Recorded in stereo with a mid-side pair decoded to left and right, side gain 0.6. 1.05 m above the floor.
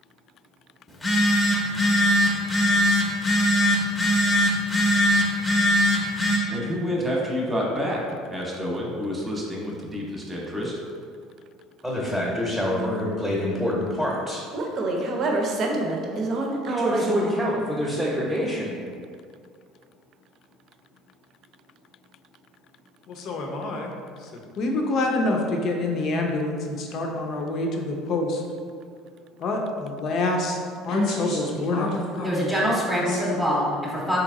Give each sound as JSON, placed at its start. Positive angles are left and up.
{"t": 0.9, "sound": "a phone buzzing", "azimuth_deg": 20, "distance_m": 0.7}
{"t": 6.5, "sound": "a man speaking", "azimuth_deg": -20, "distance_m": 0.9}
{"t": 11.8, "sound": "a man speaking", "azimuth_deg": 0, "distance_m": 0.9}
{"t": 14.5, "sound": "a woman speaking", "azimuth_deg": -45, "distance_m": 0.7}
{"t": 16.7, "sound": "a man speaking", "azimuth_deg": -5, "distance_m": 0.7}
{"t": 23.1, "sound": "a man speaking", "azimuth_deg": 60, "distance_m": 0.6}
{"t": 24.6, "sound": "a woman speaking", "azimuth_deg": 55, "distance_m": 0.6}
{"t": 30.9, "sound": "a woman speaking", "azimuth_deg": 65, "distance_m": 0.7}
{"t": 32.2, "sound": "a woman speaking", "azimuth_deg": -10, "distance_m": 1.0}